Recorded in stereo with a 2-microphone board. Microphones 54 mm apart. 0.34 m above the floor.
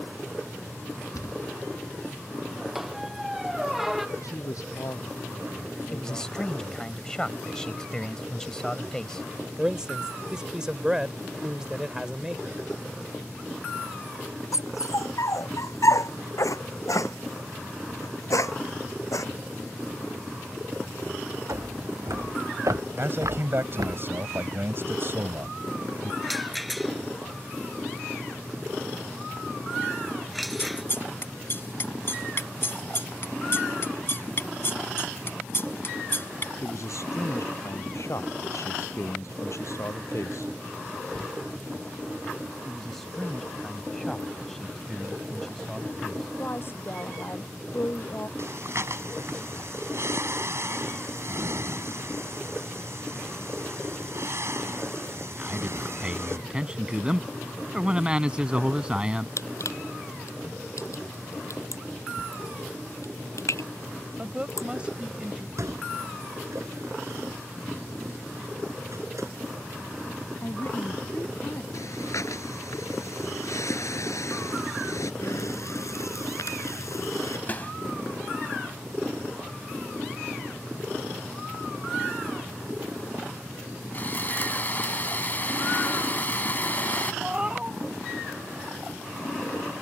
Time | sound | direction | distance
1.1 | a thud | 85° left | ?
2.8 | a squeak | 5° right (ahead or behind) | ?
4.2 | a man speaking | 85° left | ?
5.9 | a man speaking | 15° left (ahead or behind) | ?
9.6 | a man speaking | 15° right (ahead or behind) | ?
14.5 | a dog barking | 90° left | ?
21.5 | footsteps | 70° right (ahead or behind) | ?
23.0 | a man speaking | 50° right (ahead or behind) | ?
26.2 | a rattle | centre (ahead or behind) | ?
30.5 | scissors | 50° left (ahead or behind) | ?
36.6 | a man speaking | 65° left (ahead or behind) | ?
41.1 | crumpling | 10° left (ahead or behind) | ?
42.6 | a man speaking | 5° left (ahead or behind) | ?
46.4 | a woman speaking | 45° left (ahead or behind) | ?
48.4 | breathing | 60° right (ahead or behind) | ?
55.4 | a man speaking | 20° right (ahead or behind) | ?
59.4 | crushing | 65° left (ahead or behind) | ?
64.2 | a woman speaking | 25° right (ahead or behind) | ?
65.6 | dishes clattering | 70° right (ahead or behind) | ?
70.4 | a woman speaking | 55° left (ahead or behind) | ?
71.7 | breathing | 75° left (ahead or behind) | ?
75.2 | breathing | 70° left (ahead or behind) | ?
77.5 | a snare drum | 35° left (ahead or behind) | ?
83.9 | sawing | 40° left (ahead or behind) | ?
87.2 | a cat meowing | 20° right (ahead or behind) | ?